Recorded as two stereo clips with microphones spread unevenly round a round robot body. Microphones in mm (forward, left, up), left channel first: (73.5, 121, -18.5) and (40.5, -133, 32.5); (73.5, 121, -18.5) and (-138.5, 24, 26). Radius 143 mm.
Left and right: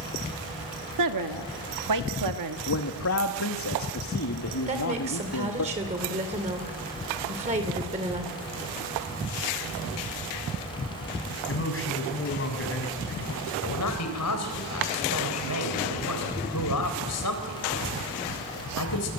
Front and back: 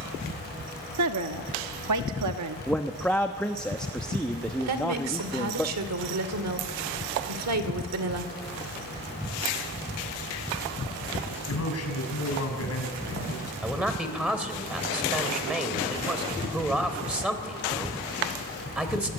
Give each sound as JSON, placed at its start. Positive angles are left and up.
{"t": 1.0, "sound": "a woman speaking", "azimuth_deg": -125, "distance_m": 1.4}
{"t": 2.7, "sound": "a man speaking", "azimuth_deg": 105, "distance_m": 1.1}
{"t": 4.7, "sound": "a woman speaking", "azimuth_deg": -170, "distance_m": 2.5}
{"t": 11.5, "sound": "a man speaking", "azimuth_deg": 40, "distance_m": 6.0}
{"t": 13.6, "sound": "a man speaking", "azimuth_deg": 120, "distance_m": 3.5}